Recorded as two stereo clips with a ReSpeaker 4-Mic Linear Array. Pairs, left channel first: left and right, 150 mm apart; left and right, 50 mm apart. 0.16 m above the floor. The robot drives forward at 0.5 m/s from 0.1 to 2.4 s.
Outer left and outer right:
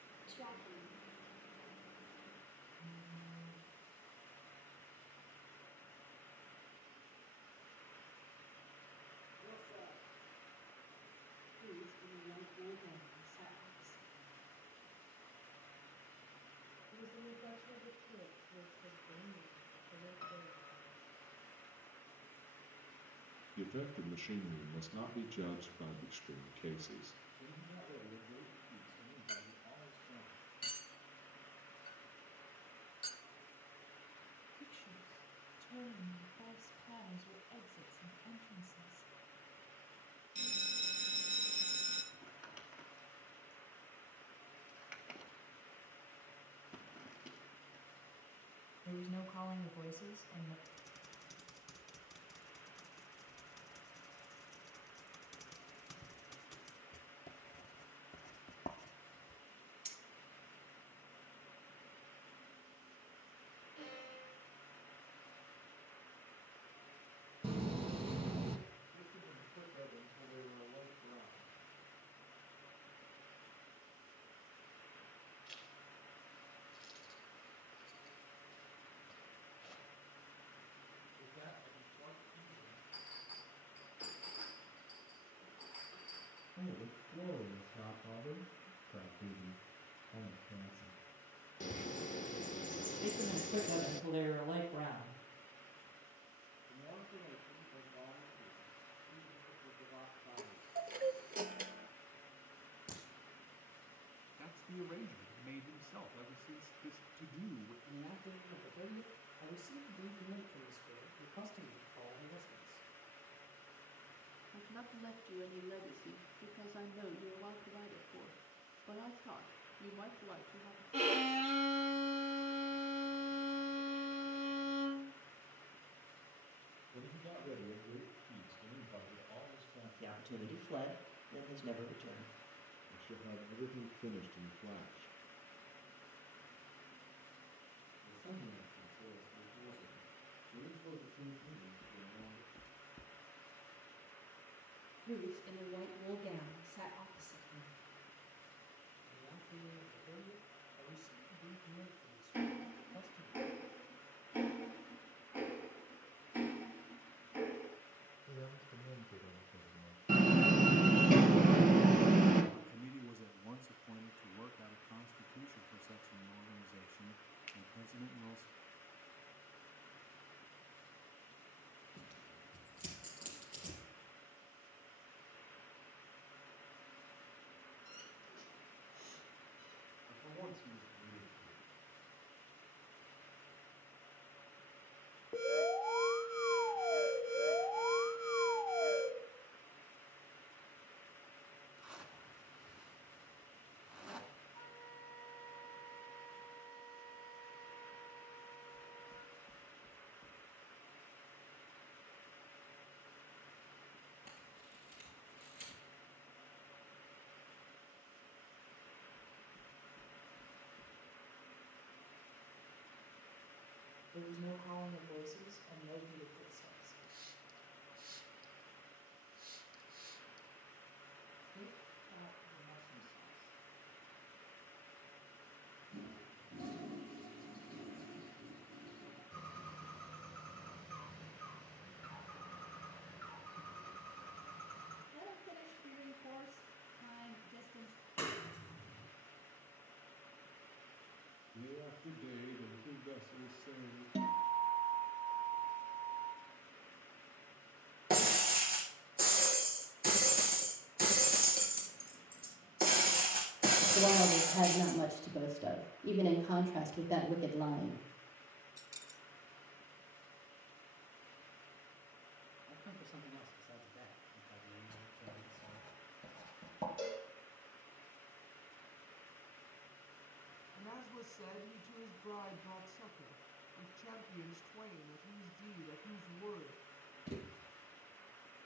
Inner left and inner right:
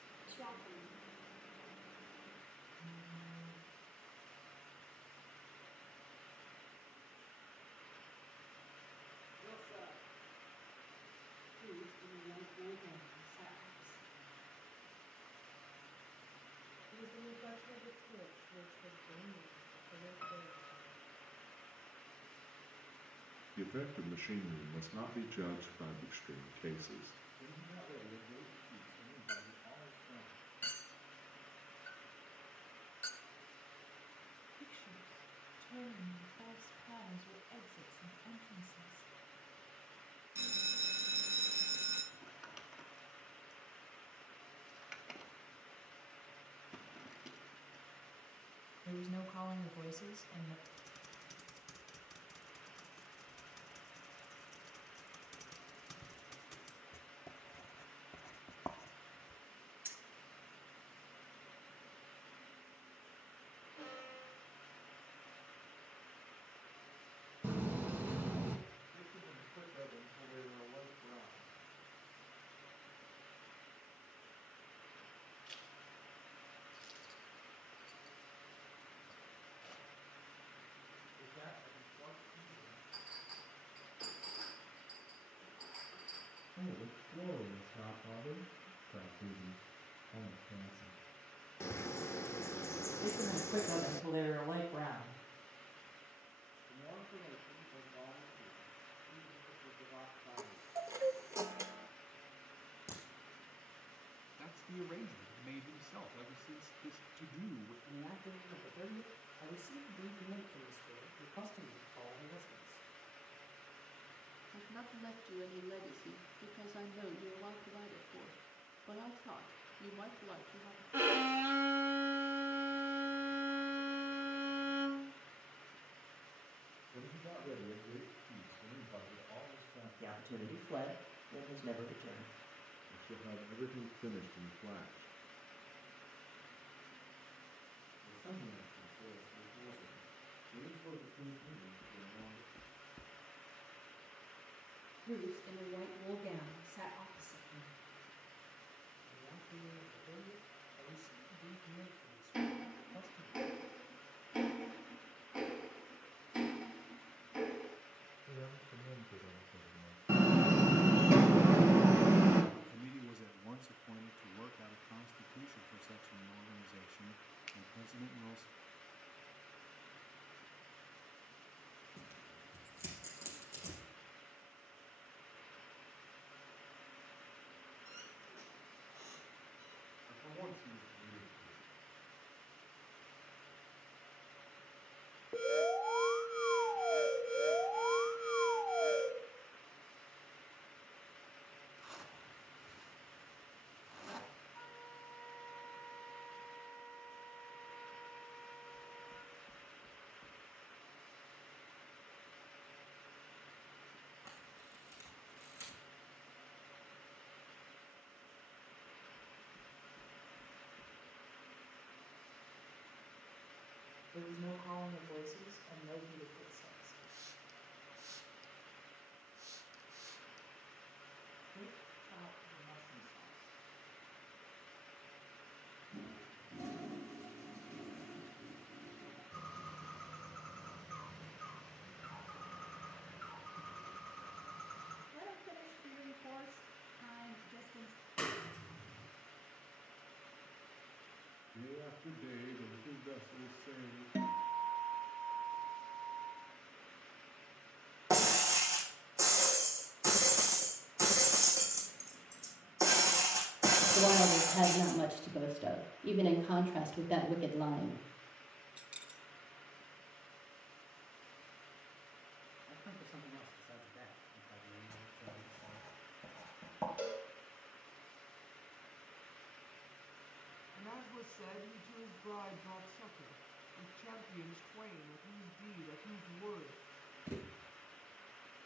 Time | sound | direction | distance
0.3 | a woman speaking | 30° right (ahead or behind) | 4.5 m
2.8 | a phone buzzing | 80° right | 7 m
9.4 | a man speaking | 75° right (ahead or behind) | 7.5 m
11.6 | a woman speaking | 20° right (ahead or behind) | 4 m
16.9 | a woman speaking | 70° right (ahead or behind) | 6 m
20.2 | a piano | 30° left (ahead or behind) | 1.3 m
23.6 | a man speaking | 45° right (ahead or behind) | 2 m
27.4 | a man speaking | 50° right (ahead or behind) | 5.5 m
29.3 | a clink | 40° left (ahead or behind) | 1.0 m
34.6 | a woman speaking | 20° left (ahead or behind) | 1.4 m
40.4 | a bell | 55° right (ahead or behind) | 1.0 m
42.1 | crumpling | 10° right (ahead or behind) | 1.4 m
48.9 | a woman speaking | 10° left (ahead or behind) | 1.6 m
50.6 | typing on a keyboard | centre (ahead or behind) | 1.6 m
56.9 | writing | 60° left (ahead or behind) | 0.5 m
59.9 | keys jangling | 45° right (ahead or behind) | 1.0 m
63.8 | a violin | 80° right | 6.5 m
67.4 | a door slam | 40° right (ahead or behind) | 1.2 m
68.9 | a man speaking | 75° right (ahead or behind) | 6.5 m
75.5 | a zipper | centre (ahead or behind) | 3 m
81.2 | a man speaking | 65° right (ahead or behind) | 4.5 m
82.9 | a clink | 10° right (ahead or behind) | 3 m
86.6 | a man speaking | 5° left (ahead or behind) | 2.5 m
91.6 | a bird | 60° left (ahead or behind) | 0.6 m
93.0 | a man speaking | 65° right (ahead or behind) | 6.5 m
96.7 | a man speaking | 60° right (ahead or behind) | 2.5 m
100.4 | a chime | 70° right (ahead or behind) | 0.6 m
102.9 | a crack | 70° right (ahead or behind) | 6.5 m
104.4 | a man speaking | 15° right (ahead or behind) | 1.1 m
107.8 | a man speaking | 65° right (ahead or behind) | 6 m
114.5 | a woman speaking | 15° right (ahead or behind) | 1.7 m
120.9 | a violin | 45° right (ahead or behind) | 1.5 m
126.9 | a man speaking | 55° right (ahead or behind) | 6 m
130.0 | a man speaking | 50° right (ahead or behind) | 3.5 m
132.9 | a man speaking | 50° right (ahead or behind) | 1.5 m
138.0 | a man speaking | 75° right (ahead or behind) | 6 m
141.4 | footsteps | 35° right (ahead or behind) | 2.5 m
145.1 | a woman speaking | 30° right (ahead or behind) | 3 m
149.1 | a man speaking | 5° right (ahead or behind) | 4 m
152.3 | ticking | 15° right (ahead or behind) | 0.9 m
158.3 | a man speaking | 25° left (ahead or behind) | 1.1 m
160.1 | a door slam | 65° right (ahead or behind) | 2 m
162.5 | a man speaking | 15° right (ahead or behind) | 1.0 m
167.5 | a finger snap | 10° left (ahead or behind) | 1.4 m
172.0 | tearing paper | 60° right (ahead or behind) | 5 m
177.8 | a squeak | 75° right (ahead or behind) | 3.5 m
180.1 | a man speaking | 30° right (ahead or behind) | 2.5 m
185.3 | an alarm | 20° left (ahead or behind) | 0.8 m
191.8 | a zipper | 5° right (ahead or behind) | 1.3 m
194.5 | a flute | 30° left (ahead or behind) | 1.3 m
198.7 | footsteps | 70° right (ahead or behind) | 2.5 m
204.2 | a camera shutter | 75° right (ahead or behind) | 3 m
209.1 | footsteps | 70° right (ahead or behind) | 5 m
214.1 | a woman speaking | 55° right (ahead or behind) | 8 m
217.0 | a hiss | 80° right | 1.3 m
221.5 | a woman speaking | 75° right (ahead or behind) | 6 m
225.9 | a toilet flushing | 75° right (ahead or behind) | 8 m
229.3 | a bird | 5° left (ahead or behind) | 2.5 m
235.1 | a woman speaking | 50° right (ahead or behind) | 1.6 m
238.2 | a clap | 15° left (ahead or behind) | 1.6 m
241.5 | a man speaking | 35° right (ahead or behind) | 2.5 m
244.2 | a guitar | 45° right (ahead or behind) | 1.9 m
248.1 | breaking glass | 85° right | 3 m
253.9 | a woman speaking | 20° right (ahead or behind) | 3 m
258.8 | keys jangling | 25° right (ahead or behind) | 0.7 m
262.7 | a man speaking | 30° right (ahead or behind) | 2 m
264.9 | writing | 60° right (ahead or behind) | 3 m
267.0 | a cowbell | 35° right (ahead or behind) | 4.5 m
270.8 | a woman speaking | 25° left (ahead or behind) | 1.5 m
277.3 | a thud | 45° right (ahead or behind) | 2.5 m